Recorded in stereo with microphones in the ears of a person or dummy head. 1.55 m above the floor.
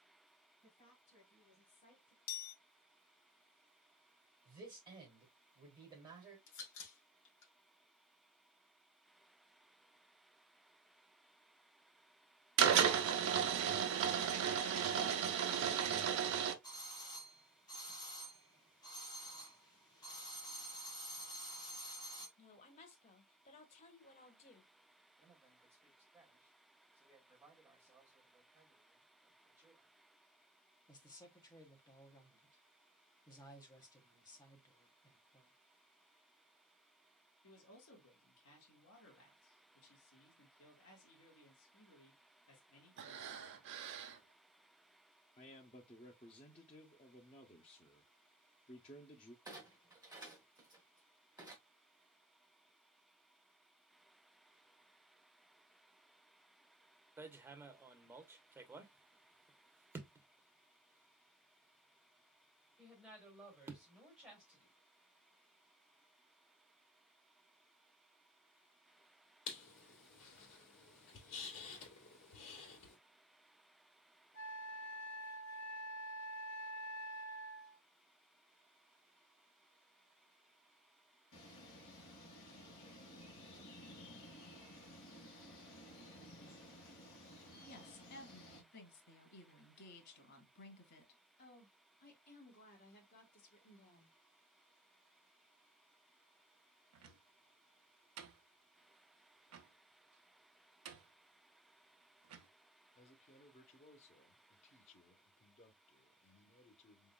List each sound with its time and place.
0.6 s a woman speaking: 35° left (ahead or behind), 2 m; by 2.2 s 45° left (ahead or behind), 1.0 m
2.3 s a chime: 55° left (ahead or behind), 0.6 m
4.5 s a man speaking: 20° right (ahead or behind), 1.9 m
6.5 s a crack: 65° left (ahead or behind), 1.4 m
12.6 s a drill: 70° right (ahead or behind), 0.9 m
16.6 s a doorbell: 25° left (ahead or behind), 0.8 m
22.4 s a woman speaking: 40° left (ahead or behind), 1.1 m
25.2 s a man speaking: 5° right (ahead or behind), 2.5 m
30.9 s a man speaking: 15° left (ahead or behind), 0.8 m
37.4 s a man speaking: 75° left (ahead or behind), 1.6 m
43.0 s breathing: 60° right (ahead or behind), 0.9 m
45.4 s a man speaking: 30° left (ahead or behind), 0.6 m
49.5 s a clunk: 10° right (ahead or behind), 1.2 m
57.2 s hammering: 15° right (ahead or behind), 0.8 m
62.8 s a woman speaking: centre (ahead or behind), 2.5 m
69.5 s writing: 65° left (ahead or behind), 2 m
74.3 s a flute: 50° left (ahead or behind), 2.5 m
81.3 s a bird: 70° left (ahead or behind), 1.9 m
87.6 s a woman speaking: 55° left (ahead or behind), 1.7 m
91.4 s a woman speaking: 50° left (ahead or behind), 1.4 m
96.9 s a cupboard door: 80° right, 0.8 m
103.0 s a man speaking: 35° left (ahead or behind), 0.9 m